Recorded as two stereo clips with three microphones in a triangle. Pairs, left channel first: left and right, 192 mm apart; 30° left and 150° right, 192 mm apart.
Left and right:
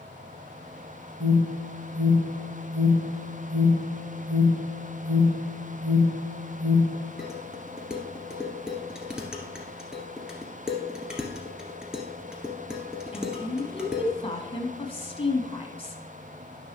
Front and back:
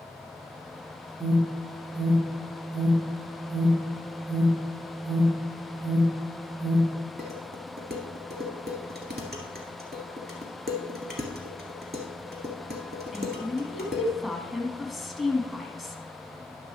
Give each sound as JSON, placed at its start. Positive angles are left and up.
{"t": 1.2, "sound": "an alarm", "azimuth_deg": -90, "distance_m": 4.0}
{"t": 7.2, "sound": "dishes clattering", "azimuth_deg": -175, "distance_m": 2.0}
{"t": 13.1, "sound": "a woman speaking", "azimuth_deg": 120, "distance_m": 1.3}